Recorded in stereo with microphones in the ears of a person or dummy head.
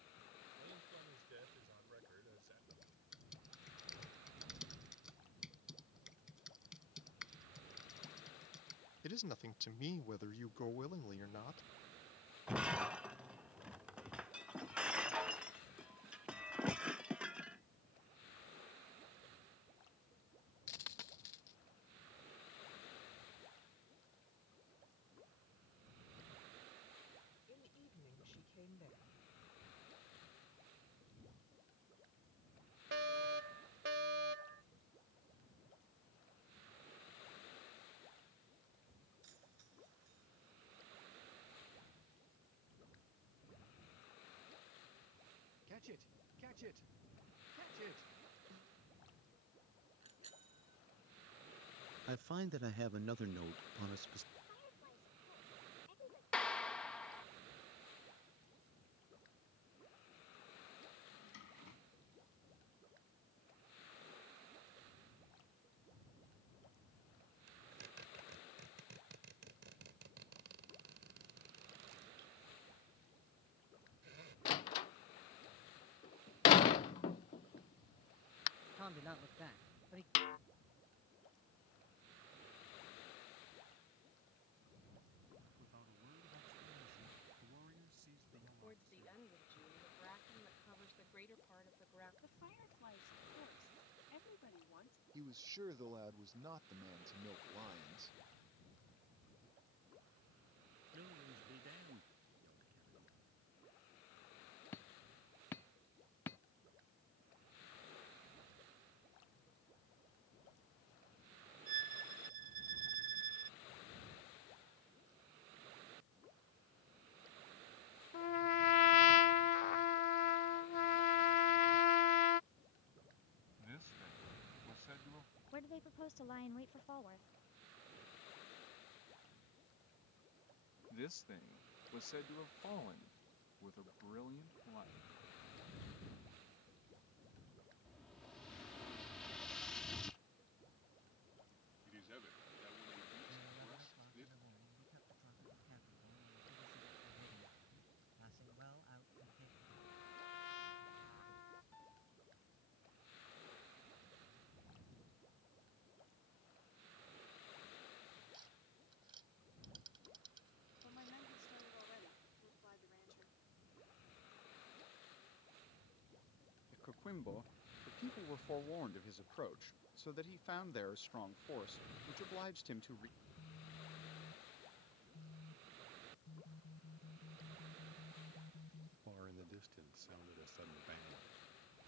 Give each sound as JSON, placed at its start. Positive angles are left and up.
{"t": 0.6, "sound": "a man speaking", "side_deg": -75}
{"t": 2.7, "sound": "typing on a keyboard", "side_deg": -5}
{"t": 9.0, "sound": "a man speaking", "side_deg": 45}
{"t": 12.5, "sound": "breaking glass", "side_deg": -5}
{"t": 16.7, "sound": "a thud", "side_deg": 15}
{"t": 20.7, "sound": "a dropped coin", "side_deg": 20}
{"t": 27.5, "sound": "a woman speaking", "side_deg": 40}
{"t": 32.9, "sound": "a fire alarm", "side_deg": -60}
{"t": 39.2, "sound": "keys jangling", "side_deg": -85}
{"t": 45.7, "sound": "a man speaking", "side_deg": -55}
{"t": 48.5, "sound": "a snare drum", "side_deg": -90}
{"t": 50.0, "sound": "a bicycle bell", "side_deg": -40}
{"t": 52.1, "sound": "a man speaking", "side_deg": -70}
{"t": 54.3, "sound": "a woman speaking", "side_deg": 50}
{"t": 56.3, "sound": "a clap", "side_deg": 5}
{"t": 61.1, "sound": "a drawer", "side_deg": 75}
{"t": 67.5, "sound": "a zipper", "side_deg": -65}
{"t": 74.5, "sound": "a door slam", "side_deg": 25}
{"t": 78.8, "sound": "a man speaking", "side_deg": -10}
{"t": 80.2, "sound": "a snare drum", "side_deg": 40}
{"t": 85.6, "sound": "a man speaking", "side_deg": -60}
{"t": 88.6, "sound": "a woman speaking", "side_deg": 10}
{"t": 92.2, "sound": "a woman speaking", "side_deg": 75}
{"t": 95.1, "sound": "a man speaking", "side_deg": -20}
{"t": 100.9, "sound": "a man speaking", "side_deg": -55}
{"t": 104.7, "sound": "hammering", "side_deg": 15}
{"t": 111.7, "sound": "a violin", "side_deg": -50}
{"t": 118.1, "sound": "a trumpet", "side_deg": 50}
{"t": 123.6, "sound": "a man speaking", "side_deg": -15}
{"t": 125.5, "sound": "a woman speaking", "side_deg": 35}
{"t": 130.9, "sound": "a man speaking", "side_deg": 60}
{"t": 137.8, "sound": "an explosion", "side_deg": 5}
{"t": 141.9, "sound": "a man speaking", "side_deg": -5}
{"t": 143.3, "sound": "a man speaking", "side_deg": -80}
{"t": 149.7, "sound": "a trumpet", "side_deg": 70}
{"t": 151.7, "sound": "a piano", "side_deg": 10}
{"t": 158.3, "sound": "tapping", "side_deg": -30}
{"t": 160.8, "sound": "a woman speaking", "side_deg": 65}
{"t": 166.7, "sound": "a man speaking", "side_deg": 25}
{"t": 173.2, "sound": "a phone buzzing", "side_deg": 75}
{"t": 179.1, "sound": "a man speaking", "side_deg": -55}